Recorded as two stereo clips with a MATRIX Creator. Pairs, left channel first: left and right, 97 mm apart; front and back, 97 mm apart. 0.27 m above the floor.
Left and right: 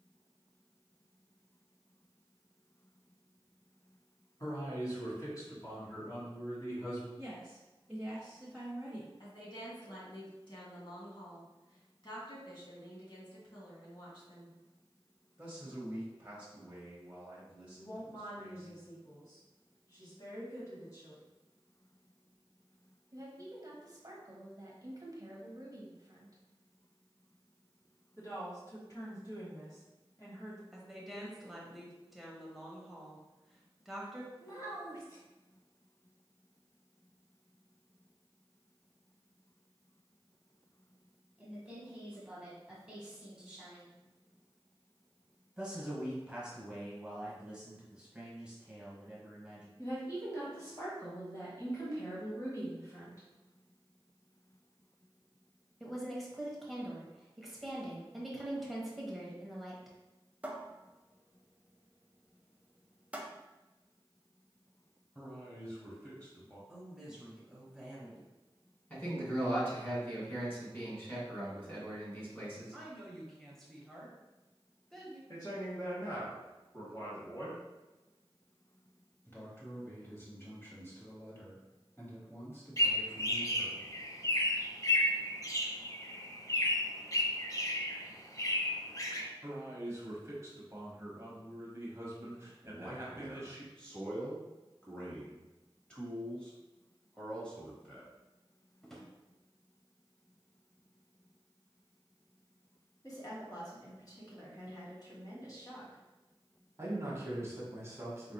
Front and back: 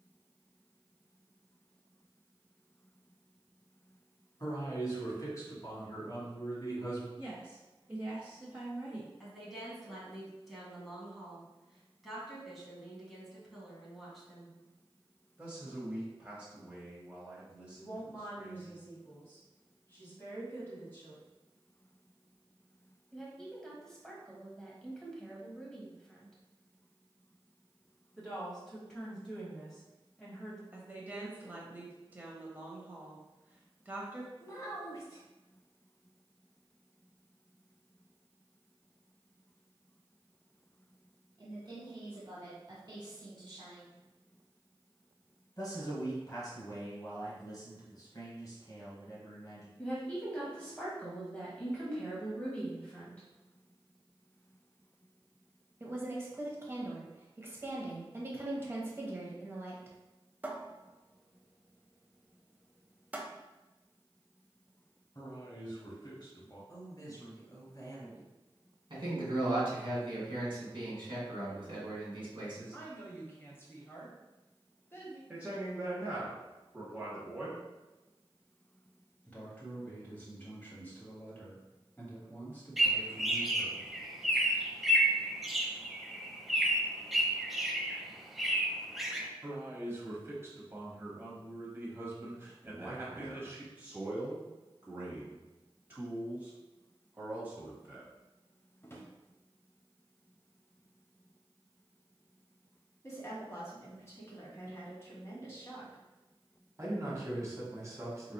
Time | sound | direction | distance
4.4 | a man speaking | 45° left | 1.9 m
7.2 | a woman speaking | 160° right | 1.4 m
9.2 | a woman speaking | 90° left | 2.0 m
15.4 | a man speaking | 135° right | 1.0 m
17.7 | a woman speaking | 60° left | 1.9 m
23.1 | a woman speaking | 80° right | 1.1 m
28.2 | a woman speaking | 80° left | 1.7 m
30.7 | a woman speaking | 175° right | 0.9 m
34.4 | a child speaking | 50° left | 1.3 m
41.4 | a woman speaking | 170° right | 1.4 m
45.6 | a man speaking | 15° right | 1.4 m
49.8 | a woman speaking | 70° left | 1.4 m
55.8 | a woman speaking | straight behind | 0.9 m
60.4 | a cupboard door | 140° right | 0.5 m
65.2 | a man speaking | 15° left | 1.1 m
66.7 | a woman speaking | 5° right | 1.8 m
68.9 | a man speaking | 155° left | 1.9 m
72.7 | a woman speaking | 10° left | 1.1 m
75.3 | a man speaking | 115° left | 1.8 m
79.2 | a man speaking | 50° left | 1.5 m
82.8 | a bird | 95° left | 0.5 m
89.4 | a man speaking | 130° right | 1.1 m
92.6 | a man speaking | 150° left | 1.4 m
98.8 | a drawer | 10° left | 0.8 m
103.0 | a woman speaking | 55° left | 1.9 m
106.8 | a man speaking | 140° right | 1.3 m